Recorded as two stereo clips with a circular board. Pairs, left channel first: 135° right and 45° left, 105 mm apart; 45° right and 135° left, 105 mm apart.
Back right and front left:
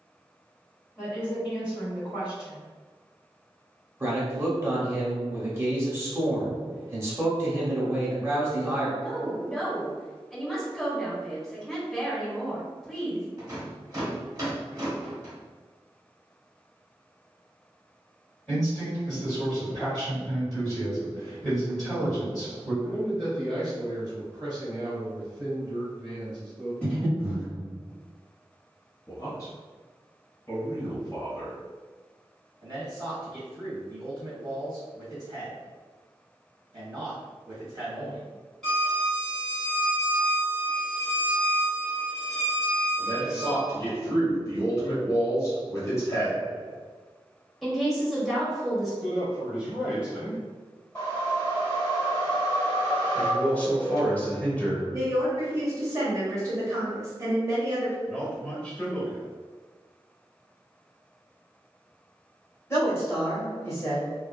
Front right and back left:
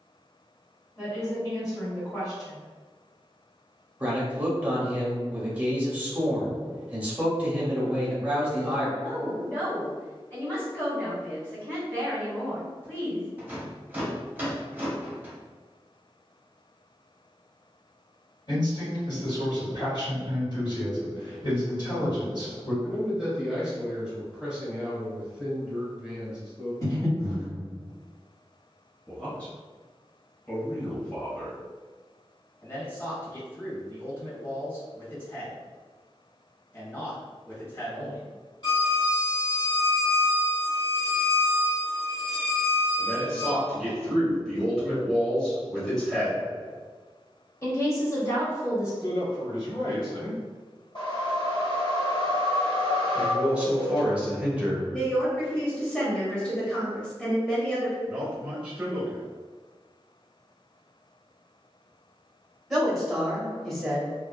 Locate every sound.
1.0 s a woman speaking: 30° right, 1.7 m
4.0 s a man speaking: 75° left, 0.9 m
9.0 s a woman speaking: 50° right, 1.4 m
13.4 s a rattle: 70° left, 1.1 m
18.5 s a man speaking: 55° right, 1.8 m
22.8 s a man speaking: 55° left, 1.2 m
26.8 s breathing: 65° right, 1.3 m
29.1 s a man speaking: 115° right, 1.5 m
32.6 s a man speaking: 5° right, 1.9 m
38.6 s a violin: 55° right, 1.9 m
43.0 s a man speaking: 120° right, 1.3 m
47.6 s a woman speaking: 50° right, 1.0 m
49.0 s a man speaking: 35° right, 1.2 m
51.0 s a whoosh: 55° right, 1.8 m
53.1 s a man speaking: 175° right, 0.9 m
54.9 s a woman speaking: 25° left, 1.0 m
58.1 s a man speaking: 165° left, 0.9 m
62.7 s a man speaking: 135° right, 1.3 m